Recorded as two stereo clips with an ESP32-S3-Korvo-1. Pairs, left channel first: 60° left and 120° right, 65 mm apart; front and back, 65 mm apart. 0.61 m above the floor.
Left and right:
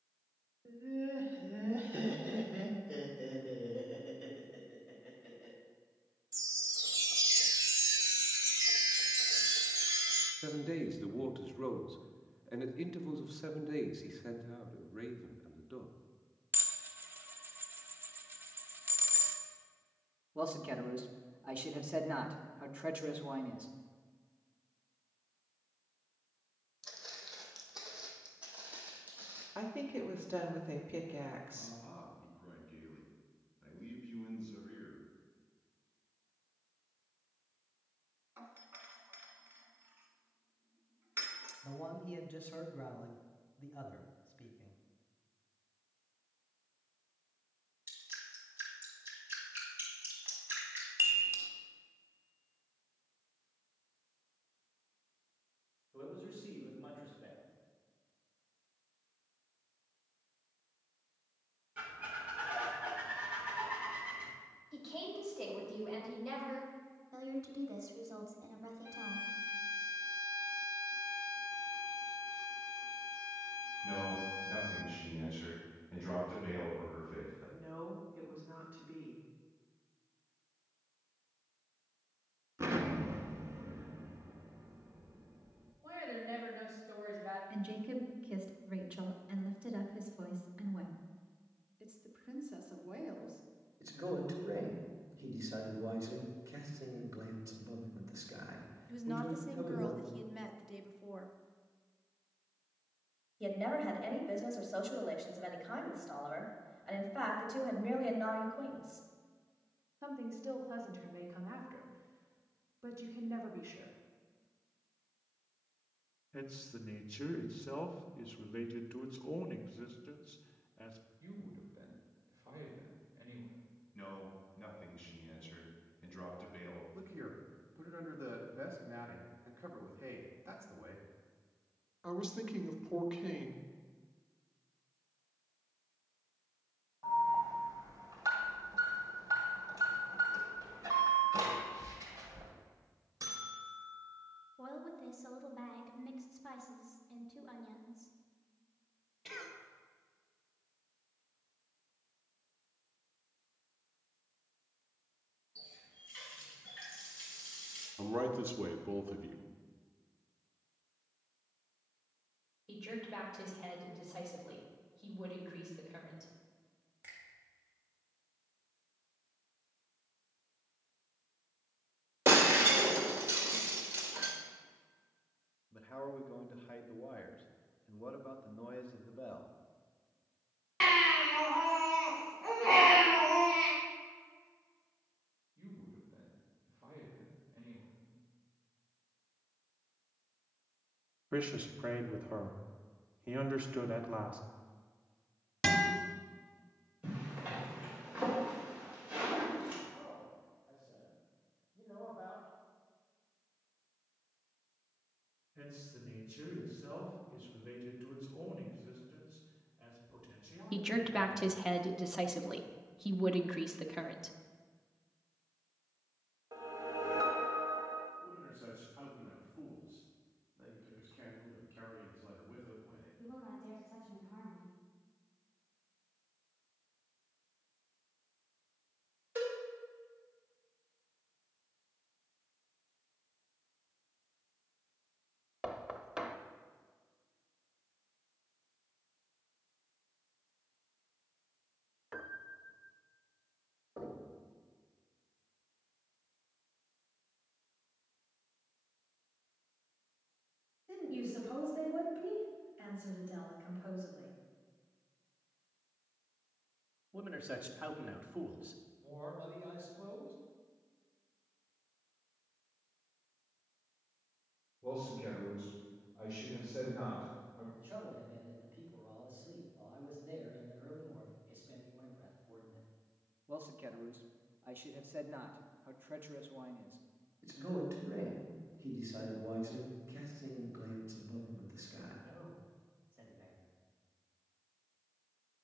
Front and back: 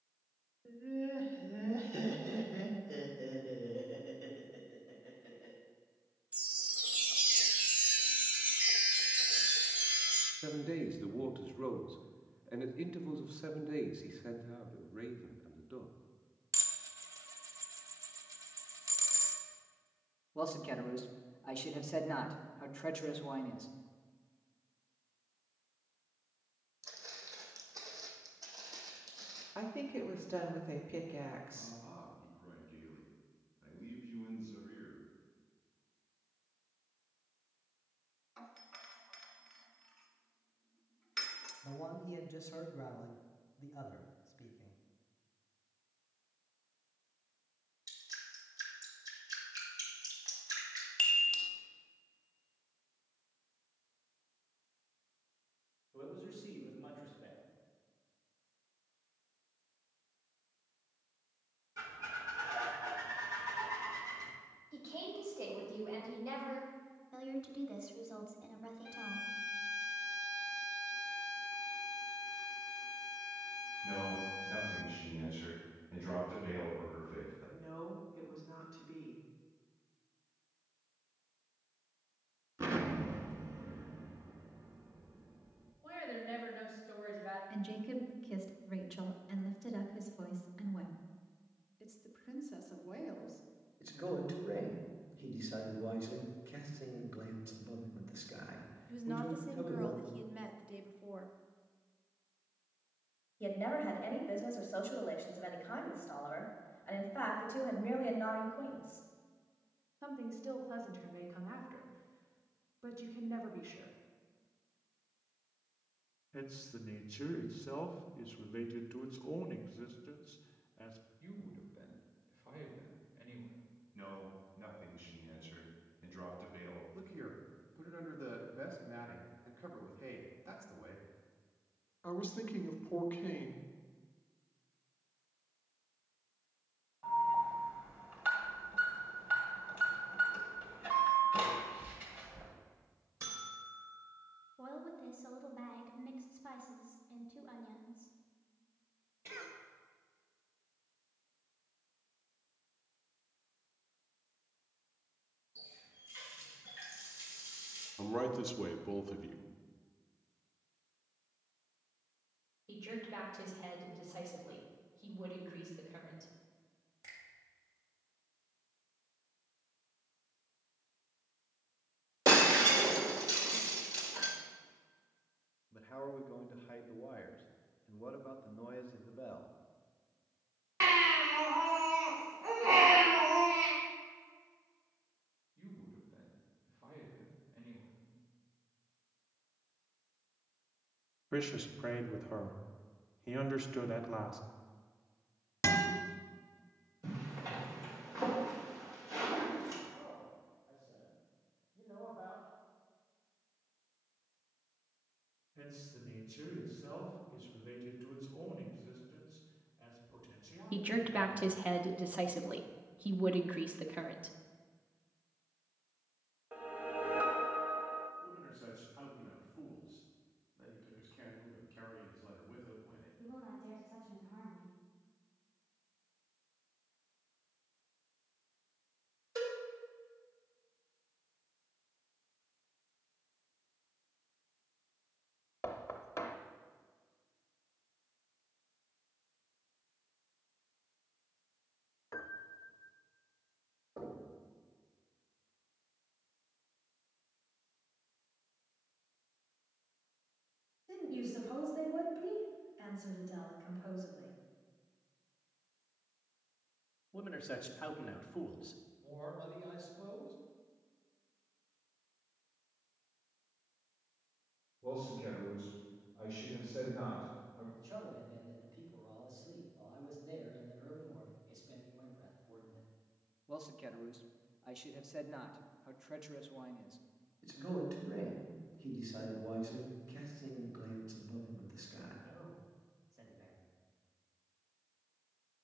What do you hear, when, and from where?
0.7 s laughter: 130° right, 1.5 m; by 5.5 s 150° left, 4 m
6.3 s a chime: 115° right, 0.9 m
10.4 s a man speaking: 150° left, 0.6 m
16.5 s dishes clattering: 165° right, 0.6 m
20.4 s a man speaking: 70° right, 0.7 m
26.8 s footsteps: 140° left, 1.7 m; by 29.4 s 175° right, 2.0 m
29.6 s a woman speaking: 155° right, 1.2 m
31.6 s a man speaking: 140° left, 3 m
38.4 s a doorbell: 90° right, 1.4 m
41.6 s a man speaking: 5° left, 0.9 m
47.9 s dripping: 175° right, 2 m
51.0 s a chime: 80° right, 0.8 m
55.9 s a man speaking: 170° left, 4 m
61.8 s a squeak: 175° left, 1.2 m
64.7 s a woman speaking: 155° left, 3 m
67.1 s a woman speaking: 110° right, 1.3 m
68.8 s a violin: 90° right, 0.6 m
73.8 s a man speaking: 140° left, 2.5 m
77.4 s a woman speaking: straight behind, 3.5 m
82.6 s an explosion: 150° right, 1.0 m
85.8 s a woman speaking: 145° right, 2.5 m
87.5 s a woman speaking: 85° right, 1.0 m
91.8 s a woman speaking: 80° right, 0.9 m
93.8 s a man speaking: 140° right, 1.9 m
98.9 s a woman speaking: 165° left, 0.6 m
103.4 s a woman speaking: 25° right, 1.1 m
110.0 s a woman speaking: 150° right, 1.2 m
116.3 s a man speaking: 40° left, 0.6 m
121.2 s a man speaking: 140° right, 2.0 m
123.9 s a man speaking: 135° left, 2.5 m
126.9 s a man speaking: 160° right, 1.3 m
132.0 s a woman speaking: 45° right, 0.7 m
137.0 s an alarm: 125° right, 1.9 m
143.2 s a buzzer: 140° right, 2.0 m
144.6 s a woman speaking: 150° left, 1.2 m
149.2 s a cough: 150° left, 1.5 m
155.6 s a running tap: 135° left, 3 m
158.0 s a man speaking: 95° right, 0.7 m
162.7 s a woman speaking: 160° left, 2.5 m
167.0 s a finger snap: 175° right, 1.7 m
172.2 s breaking glass: 165° right, 1.3 m
175.7 s a man speaking: 30° left, 0.6 m
180.8 s a baby crying: 150° left, 2.5 m
185.6 s a man speaking: 170° right, 1.9 m
191.3 s a man speaking: 105° right, 0.7 m
195.6 s a guitar: 15° right, 0.9 m
197.0 s a zipper: 170° left, 3 m
199.9 s a man speaking: 150° left, 3 m
205.6 s a man speaking: 170° left, 3.5 m
210.7 s a woman speaking: 160° left, 0.6 m
216.5 s a whoosh: 115° right, 0.7 m
218.2 s a man speaking: 170° right, 3 m
223.2 s a woman speaking: 145° left, 3 m
229.3 s a cowbell: straight behind, 2.5 m
235.6 s knocking: 40° right, 0.6 m
242.1 s a piano: 35° right, 0.5 m
244.0 s knocking: 175° right, 2.5 m
250.9 s a woman speaking: 175° left, 4 m
257.1 s a man speaking: 65° right, 0.8 m
259.0 s a man speaking: 175° right, 3 m
264.8 s a man speaking: 160° left, 2.5 m
267.8 s a man speaking: straight behind, 3.5 m
273.5 s a man speaking: 100° right, 0.6 m
277.4 s a man speaking: 160° right, 2.5 m
282.2 s a man speaking: straight behind, 3 m